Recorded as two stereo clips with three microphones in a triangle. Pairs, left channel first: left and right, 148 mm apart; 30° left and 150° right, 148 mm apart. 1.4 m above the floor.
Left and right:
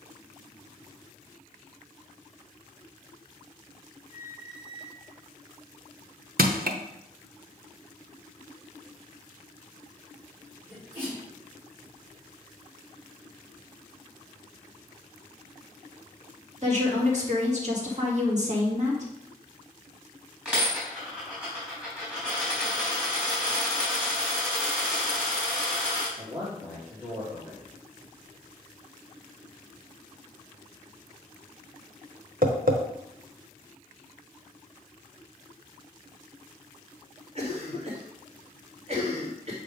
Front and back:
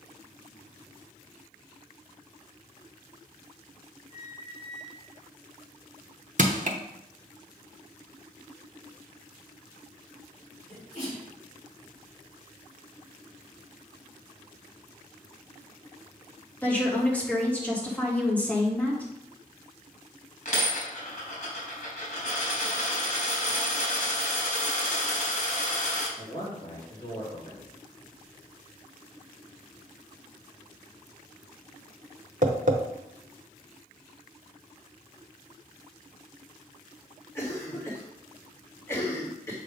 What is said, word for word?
Does your own experience justify you in saying that? At one point, the door opened.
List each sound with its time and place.
4.1 s a squeak: 25° right, 3 m
6.4 s crushing: 110° right, 0.8 m
10.7 s a sneeze: 15° right, 3.5 m
16.6 s a woman speaking: 50° right, 1.9 m
20.4 s a dropped coin: 5° right, 3.5 m
26.2 s a man speaking: 15° right, 2.5 m
32.4 s tapping: 115° right, 0.9 m
37.4 s a cough: 45° right, 2 m